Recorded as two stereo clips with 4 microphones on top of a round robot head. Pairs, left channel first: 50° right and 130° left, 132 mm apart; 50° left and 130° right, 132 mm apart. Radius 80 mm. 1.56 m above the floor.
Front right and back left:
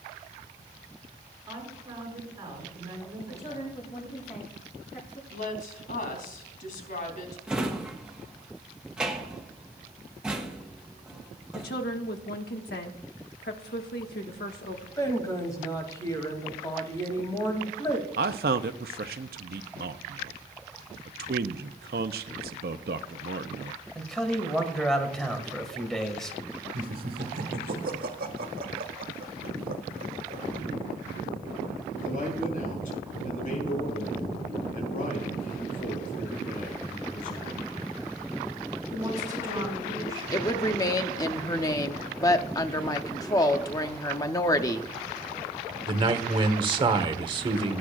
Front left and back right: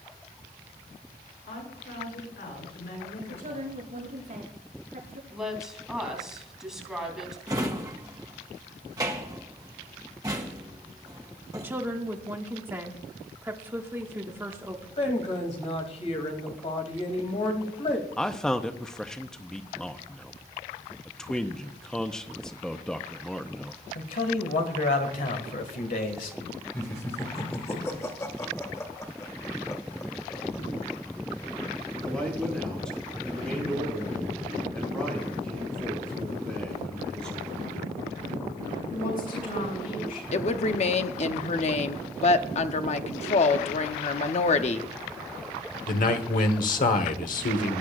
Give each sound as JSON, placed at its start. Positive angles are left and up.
{"t": 1.5, "sound": "a woman speaking", "azimuth_deg": 70, "distance_m": 7.0}
{"t": 3.3, "sound": "a woman speaking", "azimuth_deg": -95, "distance_m": 5.5}
{"t": 5.3, "sound": "a woman speaking", "azimuth_deg": -40, "distance_m": 3.0}
{"t": 7.5, "sound": "a drawer", "azimuth_deg": -160, "distance_m": 1.0}
{"t": 11.5, "sound": "a woman speaking", "azimuth_deg": -55, "distance_m": 1.6}
{"t": 15.0, "sound": "a woman speaking", "azimuth_deg": 10, "distance_m": 2.5}
{"t": 18.2, "sound": "a man speaking", "azimuth_deg": 135, "distance_m": 0.5}
{"t": 23.9, "sound": "a man speaking", "azimuth_deg": 35, "distance_m": 1.9}
{"t": 26.7, "sound": "laughter", "azimuth_deg": 120, "distance_m": 1.6}
{"t": 31.9, "sound": "a man speaking", "azimuth_deg": -30, "distance_m": 5.5}
{"t": 38.9, "sound": "a woman speaking", "azimuth_deg": 65, "distance_m": 6.5}
{"t": 40.3, "sound": "a woman speaking", "azimuth_deg": 10, "distance_m": 0.8}
{"t": 45.9, "sound": "a man speaking", "azimuth_deg": 75, "distance_m": 1.2}